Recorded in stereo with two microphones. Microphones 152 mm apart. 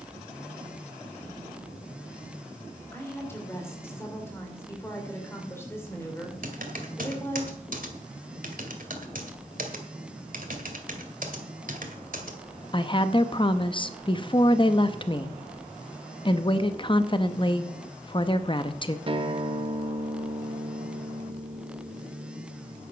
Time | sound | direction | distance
2.9 | a woman speaking | 15° left (ahead or behind) | 3 m
6.4 | typing on a keyboard | 65° right (ahead or behind) | 1.8 m
12.7 | a woman speaking | 35° left (ahead or behind) | 0.7 m
19.1 | a guitar | 35° right (ahead or behind) | 0.9 m